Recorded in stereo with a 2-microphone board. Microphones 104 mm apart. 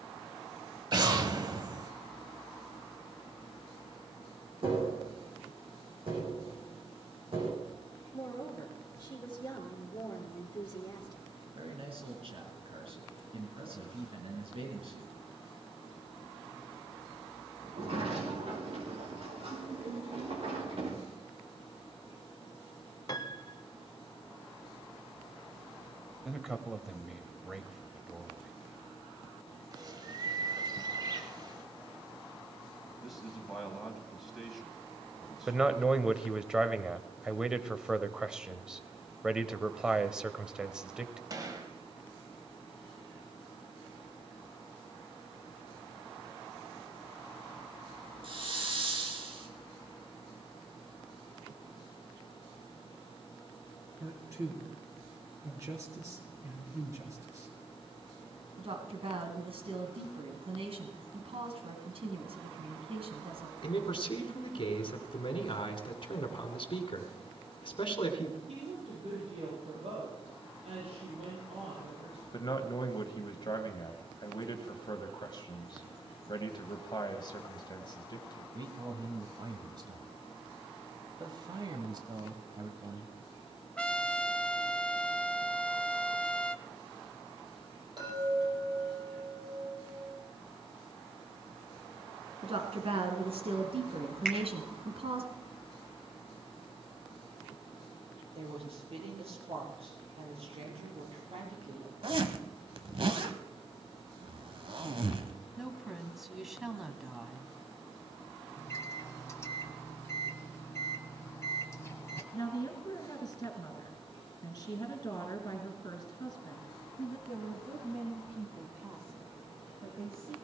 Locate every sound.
0.9 s an explosion: 45° right (ahead or behind), 1.3 m
4.6 s tapping: 60° right (ahead or behind), 6.5 m
8.1 s a woman speaking: 30° left (ahead or behind), 4 m
11.6 s a man speaking: 60° right (ahead or behind), 4.5 m
17.6 s a sliding door: 65° right (ahead or behind), 5 m
23.1 s a piano: 40° left (ahead or behind), 0.6 m
26.2 s a man speaking: centre (ahead or behind), 1.3 m
29.7 s a bird: 45° right (ahead or behind), 1.4 m
33.0 s a man speaking: centre (ahead or behind), 2.5 m
35.5 s a man speaking: 5° right (ahead or behind), 1.0 m
41.3 s a gunshot: 35° right (ahead or behind), 1.9 m
48.2 s a hiss: 55° right (ahead or behind), 3 m
54.0 s a man speaking: 30° right (ahead or behind), 5.5 m
58.6 s a woman speaking: 65° right (ahead or behind), 2.5 m
63.6 s a man speaking: 50° left (ahead or behind), 2.5 m
68.5 s a woman speaking: 85° right, 7.5 m
72.3 s a man speaking: 45° left (ahead or behind), 1.4 m
78.5 s a man speaking: 45° right (ahead or behind), 1.6 m
83.8 s a trumpet: 10° left (ahead or behind), 0.6 m
88.0 s a chime: 45° right (ahead or behind), 8.5 m
92.4 s a woman speaking: 65° right (ahead or behind), 2.5 m
94.2 s a finger snap: 5° right (ahead or behind), 5.5 m
98.3 s a woman speaking: 70° right (ahead or behind), 7.5 m
102.0 s a zipper: 60° right (ahead or behind), 1.3 m
105.6 s a woman speaking: 5° right (ahead or behind), 1.8 m
108.6 s a microwave: 30° left (ahead or behind), 1.3 m
112.3 s a woman speaking: 40° left (ahead or behind), 4.5 m
117.3 s a woman speaking: 25° right (ahead or behind), 1.9 m